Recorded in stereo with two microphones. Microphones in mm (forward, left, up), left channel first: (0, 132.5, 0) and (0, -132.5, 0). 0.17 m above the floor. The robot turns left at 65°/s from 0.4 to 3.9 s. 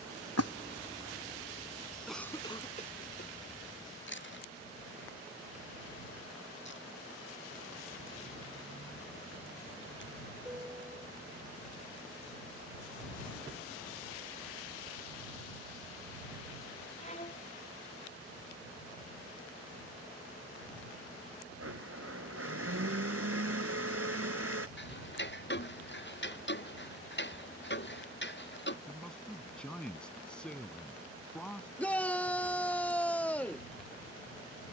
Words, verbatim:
Giants sailing. Froth. Goal!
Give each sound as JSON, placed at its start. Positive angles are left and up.
{"t": 0.4, "sound": "a splash", "side_deg": 65}
{"t": 2.1, "sound": "a cough", "side_deg": 0}
{"t": 4.1, "sound": "chewing", "side_deg": 45}
{"t": 10.4, "sound": "a piano", "side_deg": -10}
{"t": 17.0, "sound": "a violin", "side_deg": 25}
{"t": 21.6, "sound": "a blender", "side_deg": -60}
{"t": 24.8, "sound": "ticking", "side_deg": 45}
{"t": 28.9, "sound": "a man speaking", "side_deg": 5}
{"t": 31.8, "sound": "a shout", "side_deg": 5}